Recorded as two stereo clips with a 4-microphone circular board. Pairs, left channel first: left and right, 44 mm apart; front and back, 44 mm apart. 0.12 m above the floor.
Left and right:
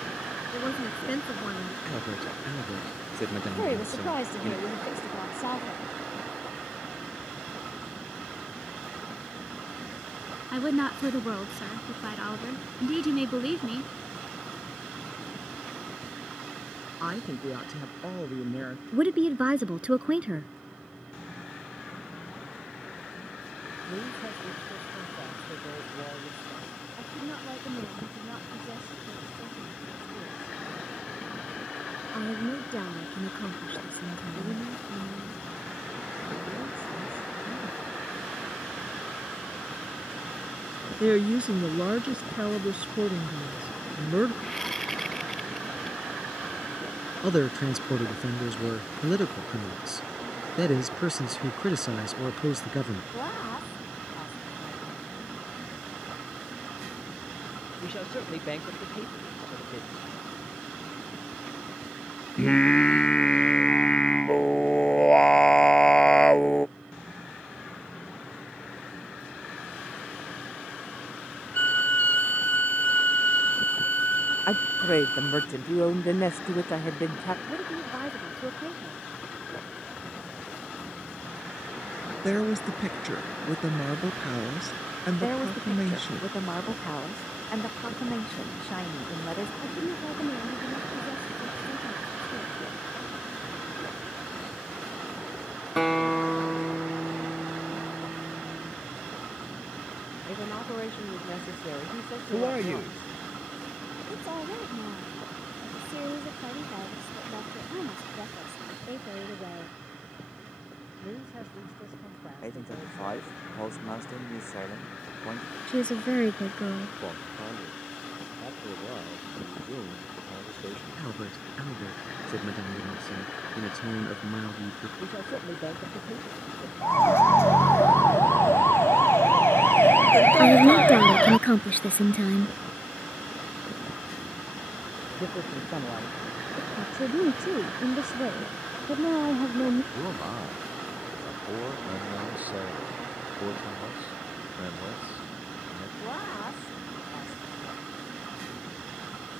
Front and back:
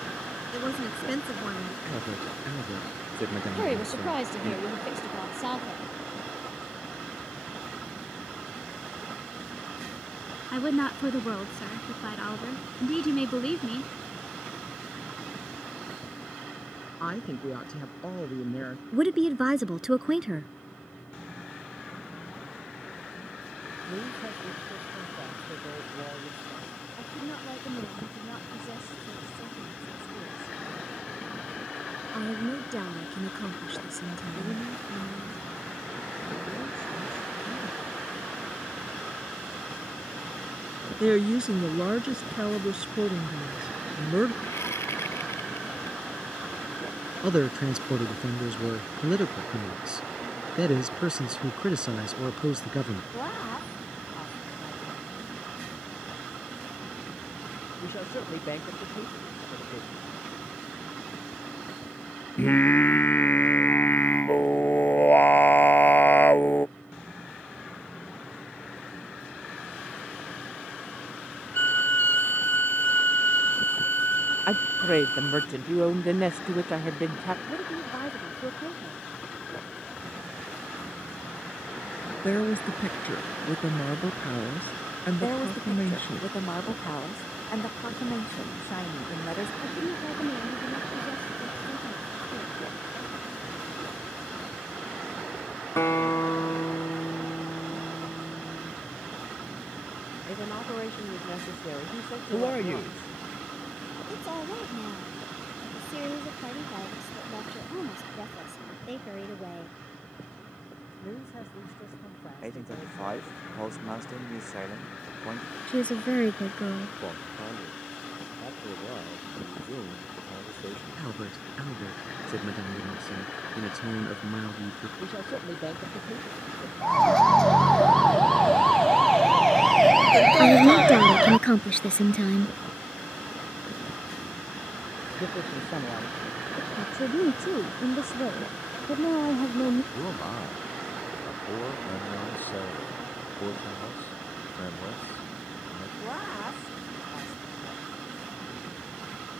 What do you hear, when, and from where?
0.5 s a woman speaking: 95° left
1.9 s a man speaking: 175° left
3.5 s a woman speaking: 85° left
10.5 s a woman speaking: 20° right
17.0 s a woman speaking: 15° right
18.9 s a woman speaking: 115° right
23.9 s a man speaking: 125° left
27.0 s a woman speaking: 25° right
32.1 s a woman speaking: 80° left
34.4 s a woman speaking: 60° right
41.0 s a woman speaking: 125° right
44.4 s a whoosh: 10° left
47.2 s a man speaking: 150° right
53.1 s a woman speaking: 50° left
57.8 s a man speaking: 20° left
62.4 s singing: 25° left
71.5 s a violin: 40° left
74.5 s a woman speaking: 110° left
77.5 s a woman speaking: 10° right
82.2 s a woman speaking: straight ahead
85.2 s a woman speaking: 20° left
89.6 s a woman speaking: 55° left
95.8 s a guitar: 5° left
100.3 s a woman speaking: 40° left
102.3 s a man speaking: 40° right
104.1 s a woman speaking: 95° right
111.0 s a man speaking: 20° right
112.4 s a man speaking: 100° left
115.7 s a woman speaking: 40° left
117.0 s a man speaking: 25° left
121.0 s a man speaking: 125° left
125.0 s a man speaking: 100° left
126.8 s a siren: 75° left; by 131.4 s 135° left
130.4 s a woman speaking: 55° left
135.1 s a man speaking: 30° left
136.6 s a woman speaking: 20° right
139.9 s a man speaking: 40° right
146.0 s a woman speaking: 90° left